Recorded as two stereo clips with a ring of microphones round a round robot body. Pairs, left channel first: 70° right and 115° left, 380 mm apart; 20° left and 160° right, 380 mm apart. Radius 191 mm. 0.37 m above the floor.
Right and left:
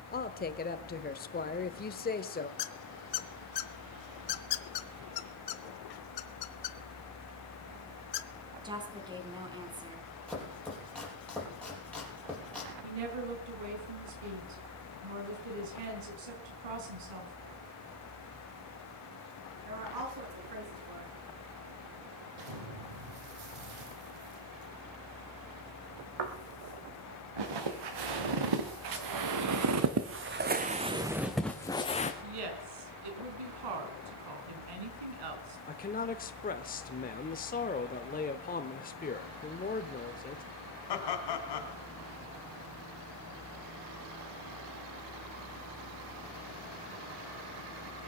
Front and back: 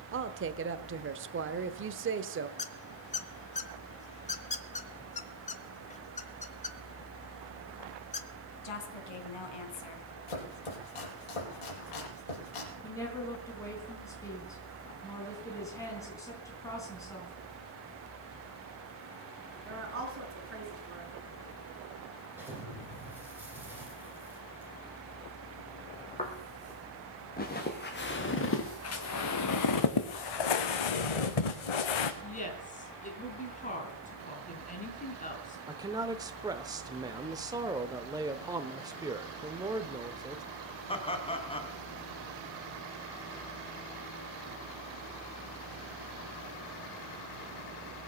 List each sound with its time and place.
0.1 s a woman speaking: 120° right, 1.0 m
2.6 s a squeak: 50° right, 1.0 m
8.6 s a woman speaking: 35° left, 3.5 m
10.3 s chopping: 20° left, 5.5 m
12.8 s a woman speaking: 105° left, 4.5 m
19.6 s a woman speaking: 145° left, 6 m
22.3 s an explosion: 120° left, 7 m
26.2 s footsteps: 95° left, 4 m; by 32.1 s 5° left, 1.7 m
32.2 s a woman speaking: 90° left, 4 m
35.7 s a man speaking: 90° right, 0.9 m
40.9 s laughter: 50° right, 3 m